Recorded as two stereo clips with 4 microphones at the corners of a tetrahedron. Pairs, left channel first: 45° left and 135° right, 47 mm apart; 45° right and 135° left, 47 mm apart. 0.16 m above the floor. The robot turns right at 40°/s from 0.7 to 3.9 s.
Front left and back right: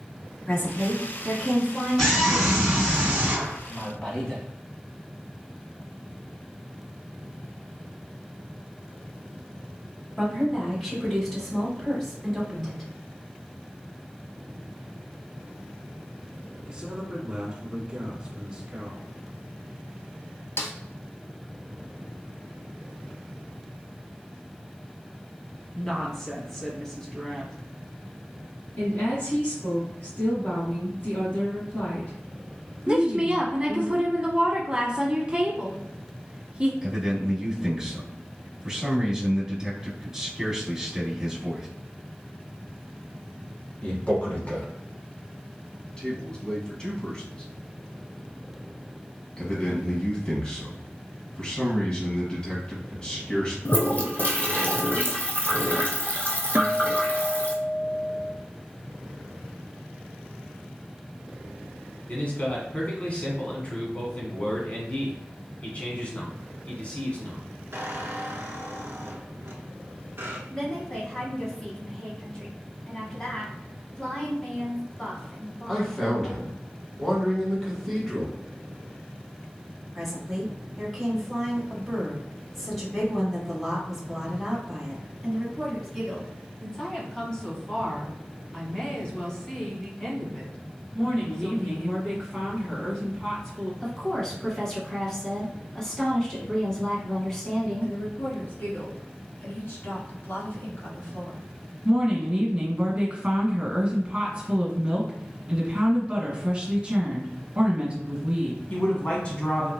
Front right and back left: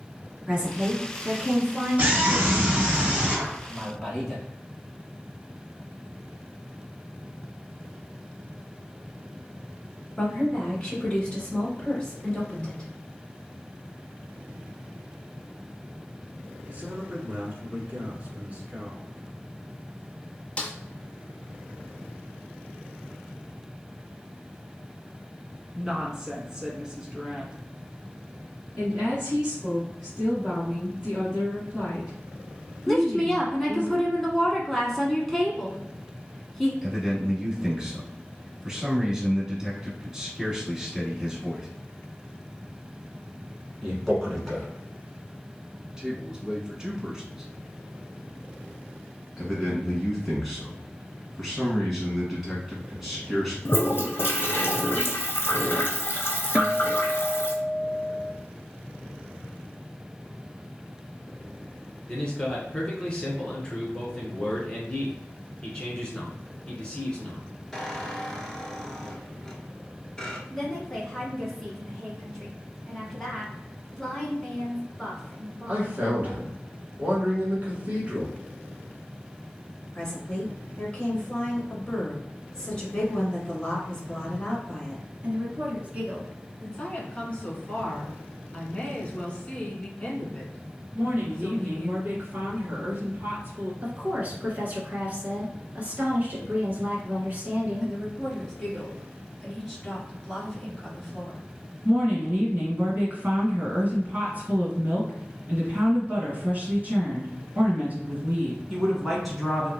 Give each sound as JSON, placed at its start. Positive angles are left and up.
{"t": 0.5, "sound": "a woman speaking", "azimuth_deg": 85, "distance_m": 1.1}
{"t": 2.0, "sound": "a scream", "azimuth_deg": 125, "distance_m": 1.4}
{"t": 3.7, "sound": "a man speaking", "azimuth_deg": 40, "distance_m": 1.0}
{"t": 10.2, "sound": "a woman speaking", "azimuth_deg": -35, "distance_m": 1.3}
{"t": 16.6, "sound": "a man speaking", "azimuth_deg": 165, "distance_m": 1.3}
{"t": 20.6, "sound": "a snare drum", "azimuth_deg": 20, "distance_m": 0.6}
{"t": 25.8, "sound": "a woman speaking", "azimuth_deg": 100, "distance_m": 1.1}
{"t": 28.8, "sound": "a woman speaking", "azimuth_deg": 55, "distance_m": 1.9}
{"t": 32.9, "sound": "a woman speaking", "azimuth_deg": -120, "distance_m": 1.0}
{"t": 36.8, "sound": "a man speaking", "azimuth_deg": 175, "distance_m": 1.5}
{"t": 43.8, "sound": "a man speaking", "azimuth_deg": 35, "distance_m": 1.3}
{"t": 46.0, "sound": "a man speaking", "azimuth_deg": 80, "distance_m": 1.1}
{"t": 49.4, "sound": "a man speaking", "azimuth_deg": 55, "distance_m": 1.1}
{"t": 53.6, "sound": "a toilet flushing", "azimuth_deg": -10, "distance_m": 1.0}
{"t": 56.5, "sound": "a guitar", "azimuth_deg": -175, "distance_m": 0.5}
{"t": 62.1, "sound": "a man speaking", "azimuth_deg": 10, "distance_m": 1.2}
{"t": 67.7, "sound": "a squeak", "azimuth_deg": -120, "distance_m": 0.8}
{"t": 70.5, "sound": "a woman speaking", "azimuth_deg": 25, "distance_m": 1.4}
{"t": 75.7, "sound": "a man speaking", "azimuth_deg": 120, "distance_m": 1.5}
{"t": 80.0, "sound": "a woman speaking", "azimuth_deg": -45, "distance_m": 1.1}
{"t": 85.2, "sound": "a woman speaking", "azimuth_deg": 135, "distance_m": 1.3}
{"t": 86.6, "sound": "a woman speaking", "azimuth_deg": -15, "distance_m": 1.1}
{"t": 90.9, "sound": "a woman speaking", "azimuth_deg": 115, "distance_m": 1.4}
{"t": 93.8, "sound": "a woman speaking", "azimuth_deg": 120, "distance_m": 1.4}
{"t": 97.8, "sound": "a woman speaking", "azimuth_deg": 40, "distance_m": 1.7}
{"t": 101.8, "sound": "a woman speaking", "azimuth_deg": 165, "distance_m": 2.0}
{"t": 108.7, "sound": "a woman speaking", "azimuth_deg": 50, "distance_m": 1.2}